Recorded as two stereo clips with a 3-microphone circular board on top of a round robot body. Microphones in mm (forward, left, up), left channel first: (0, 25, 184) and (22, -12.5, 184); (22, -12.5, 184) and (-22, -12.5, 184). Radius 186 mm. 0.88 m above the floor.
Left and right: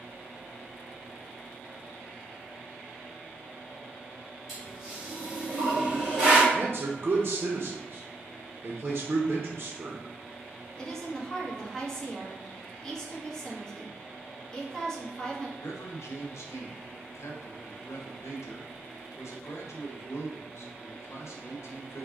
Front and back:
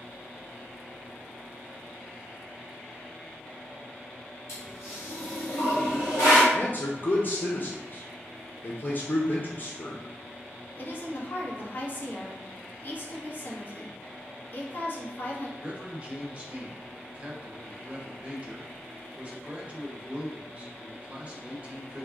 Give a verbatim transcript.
Cats are good citizens. They place group interests first. It is in the heart of the High Sierra, east of Yosemite. eight thousand five hundred... Reverend James Dean, captain of the Brevet Major, was a graduate of Williams in the class of eighteen fifty.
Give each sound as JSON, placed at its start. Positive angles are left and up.
{"t": 4.5, "sound": "a toilet flushing", "azimuth_deg": 25, "distance_m": 1.6}
{"t": 6.5, "sound": "a man speaking", "azimuth_deg": -25, "distance_m": 0.8}
{"t": 10.8, "sound": "a woman speaking", "azimuth_deg": 45, "distance_m": 1.2}
{"t": 15.6, "sound": "a man speaking", "azimuth_deg": 115, "distance_m": 1.0}